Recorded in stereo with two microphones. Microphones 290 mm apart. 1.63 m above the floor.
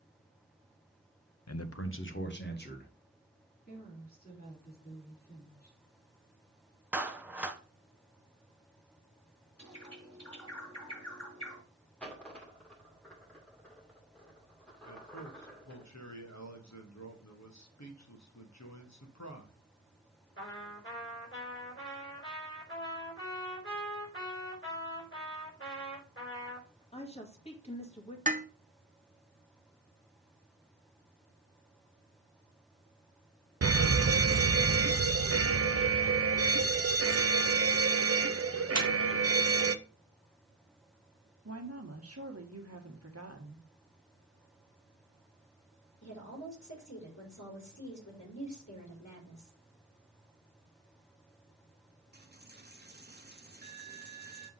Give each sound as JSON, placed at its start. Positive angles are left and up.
{"t": 1.5, "sound": "a man speaking", "side_deg": 65, "distance_m": 0.6}
{"t": 3.7, "sound": "a woman speaking", "side_deg": 35, "distance_m": 4.5}
{"t": 6.9, "sound": "a clap", "side_deg": -5, "distance_m": 0.8}
{"t": 9.6, "sound": "a bird", "side_deg": 60, "distance_m": 5.0}
{"t": 12.0, "sound": "a dropped coin", "side_deg": 5, "distance_m": 2.0}
{"t": 14.8, "sound": "a man speaking", "side_deg": 65, "distance_m": 1.6}
{"t": 20.4, "sound": "a trumpet", "side_deg": 45, "distance_m": 5.0}
{"t": 26.9, "sound": "a woman speaking", "side_deg": 20, "distance_m": 1.9}
{"t": 28.3, "sound": "dishes clattering", "side_deg": -25, "distance_m": 0.6}
{"t": 33.6, "sound": "an alarm", "side_deg": -50, "distance_m": 0.6}
{"t": 38.8, "sound": "a squeak", "side_deg": -60, "distance_m": 2.0}
{"t": 41.5, "sound": "a woman speaking", "side_deg": -55, "distance_m": 1.7}
{"t": 46.0, "sound": "a woman speaking", "side_deg": 65, "distance_m": 4.5}
{"t": 52.1, "sound": "a dropped coin", "side_deg": -35, "distance_m": 1.1}